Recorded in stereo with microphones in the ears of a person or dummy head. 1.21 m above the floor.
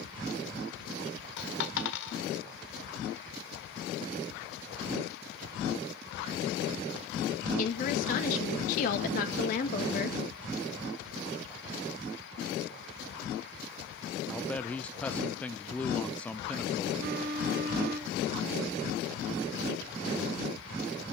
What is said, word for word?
In her astonishment, she all but knocked the lamp over. I'll bet he's testing things blue on some pinnacle.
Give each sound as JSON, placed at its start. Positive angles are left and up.
{"t": 1.4, "sound": "a dropped coin", "side_deg": 65, "distance_m": 1.5}
{"t": 7.6, "sound": "a woman speaking", "side_deg": 45, "distance_m": 1.4}
{"t": 14.3, "sound": "a man speaking", "side_deg": 10, "distance_m": 0.7}
{"t": 17.0, "sound": "an alarm", "side_deg": -55, "distance_m": 2.0}